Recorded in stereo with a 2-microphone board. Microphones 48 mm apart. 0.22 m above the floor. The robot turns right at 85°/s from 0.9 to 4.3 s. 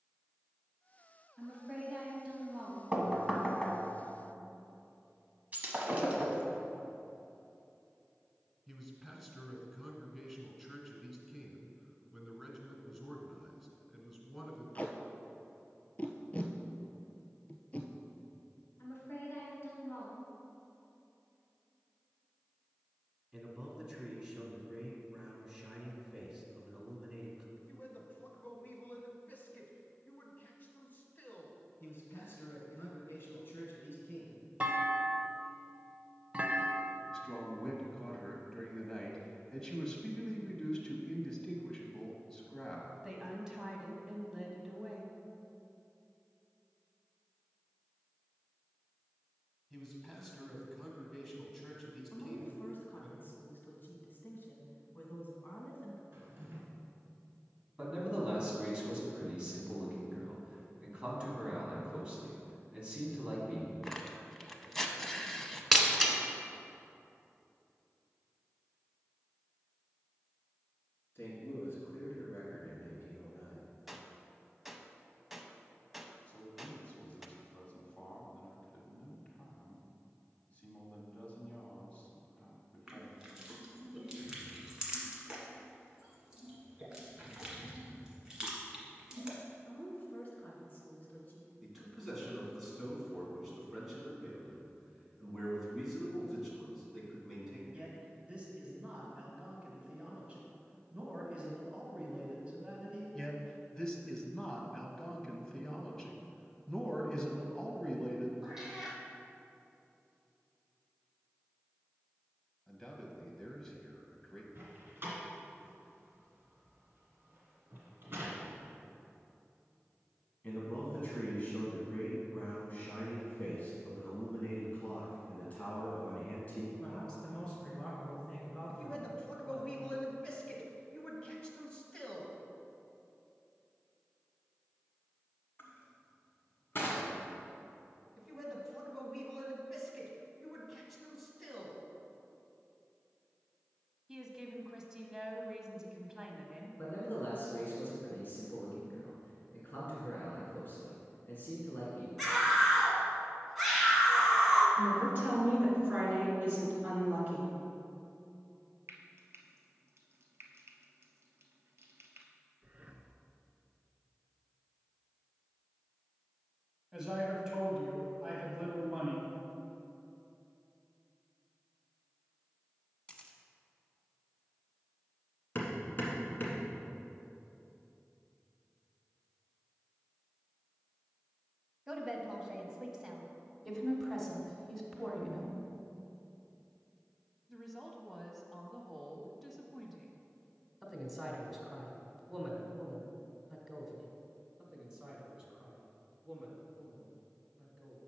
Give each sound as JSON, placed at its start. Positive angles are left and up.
{"t": 1.4, "sound": "a woman speaking", "side_deg": 10, "distance_m": 1.5}
{"t": 2.9, "sound": "knocking", "azimuth_deg": -45, "distance_m": 0.9}
{"t": 5.5, "sound": "breaking glass", "side_deg": -35, "distance_m": 1.0}
{"t": 8.7, "sound": "a man speaking", "side_deg": 0, "distance_m": 1.5}
{"t": 14.8, "sound": "tape being pulled", "side_deg": 30, "distance_m": 0.7}
{"t": 18.8, "sound": "a woman speaking", "side_deg": 55, "distance_m": 1.6}
{"t": 23.3, "sound": "a man speaking", "side_deg": -20, "distance_m": 1.6}
{"t": 27.6, "sound": "a man speaking", "side_deg": 35, "distance_m": 1.2}
{"t": 31.8, "sound": "a man speaking", "side_deg": 50, "distance_m": 2.5}
{"t": 34.6, "sound": "a clunk", "side_deg": -30, "distance_m": 0.6}
{"t": 37.1, "sound": "a man speaking", "side_deg": 10, "distance_m": 1.0}
{"t": 43.0, "sound": "a woman speaking", "side_deg": -15, "distance_m": 1.1}
{"t": 49.7, "sound": "a man speaking", "side_deg": 5, "distance_m": 1.7}
{"t": 52.1, "sound": "a woman speaking", "side_deg": 40, "distance_m": 1.9}
{"t": 56.1, "sound": "a drawer", "side_deg": -45, "distance_m": 1.5}
{"t": 57.8, "sound": "a man speaking", "side_deg": -20, "distance_m": 2.0}
{"t": 63.8, "sound": "tearing paper", "side_deg": 5, "distance_m": 0.6}
{"t": 65.7, "sound": "breaking glass", "side_deg": 0, "distance_m": 1.1}
{"t": 71.2, "sound": "a man speaking", "side_deg": 45, "distance_m": 2.5}
{"t": 73.9, "sound": "a gunshot", "side_deg": -5, "distance_m": 0.6}
{"t": 76.3, "sound": "a man speaking", "side_deg": 25, "distance_m": 1.3}
{"t": 82.9, "sound": "crushing", "side_deg": -15, "distance_m": 1.5}
{"t": 89.7, "sound": "a woman speaking", "side_deg": 35, "distance_m": 2.5}
{"t": 91.6, "sound": "a man speaking", "side_deg": -5, "distance_m": 2.5}
{"t": 97.7, "sound": "a man speaking", "side_deg": -25, "distance_m": 1.6}
{"t": 103.1, "sound": "a man speaking", "side_deg": 10, "distance_m": 1.1}
{"t": 108.4, "sound": "a cat meowing", "side_deg": -10, "distance_m": 1.4}
{"t": 112.7, "sound": "a man speaking", "side_deg": 10, "distance_m": 1.0}
{"t": 114.5, "sound": "a door slam", "side_deg": -50, "distance_m": 2.0}
{"t": 120.4, "sound": "a man speaking", "side_deg": 30, "distance_m": 1.4}
{"t": 126.8, "sound": "a man speaking", "side_deg": 15, "distance_m": 2.0}
{"t": 128.7, "sound": "a man speaking", "side_deg": 20, "distance_m": 1.2}
{"t": 135.6, "sound": "crushing", "side_deg": 50, "distance_m": 1.7}
{"t": 138.2, "sound": "a man speaking", "side_deg": -5, "distance_m": 1.4}
{"t": 144.1, "sound": "a woman speaking", "side_deg": -10, "distance_m": 1.0}
{"t": 146.8, "sound": "a man speaking", "side_deg": 40, "distance_m": 2.0}
{"t": 152.2, "sound": "a scream", "side_deg": 0, "distance_m": 2.5}
{"t": 154.8, "sound": "a woman speaking", "side_deg": -30, "distance_m": 2.5}
{"t": 158.9, "sound": "frying", "side_deg": -60, "distance_m": 0.8}
{"t": 162.6, "sound": "breathing", "side_deg": -30, "distance_m": 0.5}
{"t": 166.9, "sound": "a man speaking", "side_deg": -10, "distance_m": 1.3}
{"t": 173.1, "sound": "a camera shutter", "side_deg": 20, "distance_m": 0.8}
{"t": 175.6, "sound": "hammering", "side_deg": 40, "distance_m": 1.4}
{"t": 181.9, "sound": "a woman speaking", "side_deg": -15, "distance_m": 1.0}
{"t": 183.7, "sound": "a woman speaking", "side_deg": 5, "distance_m": 1.4}
{"t": 187.5, "sound": "a woman speaking", "side_deg": 0, "distance_m": 0.9}
{"t": 190.8, "sound": "a man speaking", "side_deg": -5, "distance_m": 1.4}
{"t": 194.6, "sound": "a man speaking", "side_deg": -15, "distance_m": 1.9}